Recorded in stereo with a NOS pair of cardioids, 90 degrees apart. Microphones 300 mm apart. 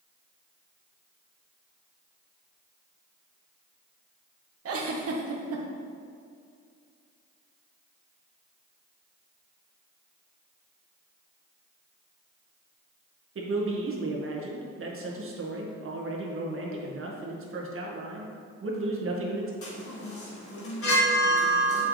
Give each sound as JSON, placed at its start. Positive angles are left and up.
{"t": 4.7, "sound": "a giggle", "azimuth_deg": -50, "distance_m": 1.3}
{"t": 13.3, "sound": "a man speaking", "azimuth_deg": -45, "distance_m": 1.8}
{"t": 19.6, "sound": "a chime", "azimuth_deg": 45, "distance_m": 2.0}